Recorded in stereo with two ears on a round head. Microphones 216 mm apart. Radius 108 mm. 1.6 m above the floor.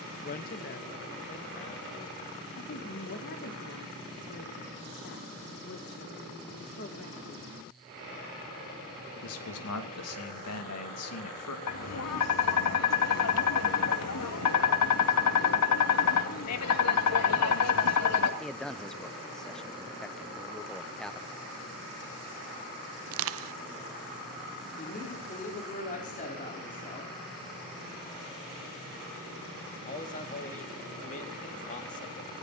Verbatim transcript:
Went to Napa and had I think what happened to that um, chap which spoke rapidly? This was not the same band I had seen at first. He had done his work at the sessions in effecting the removal of capital. You needn't believe a word I've said about myself. All is that way, mid and not simple.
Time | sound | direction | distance
0.2 | a woman speaking | 35° left (ahead or behind) | 0.6 m
2.5 | a woman speaking | 50° left (ahead or behind) | 2 m
9.2 | a man speaking | 75° left (ahead or behind) | 3 m
11.7 | tapping | 75° left (ahead or behind) | 2.5 m
18.4 | a man speaking | 5° left (ahead or behind) | 1.0 m
23.1 | crushing | 60° right (ahead or behind) | 0.6 m
24.8 | a woman speaking | 35° left (ahead or behind) | 4.5 m
29.9 | a man speaking | 35° left (ahead or behind) | 2.5 m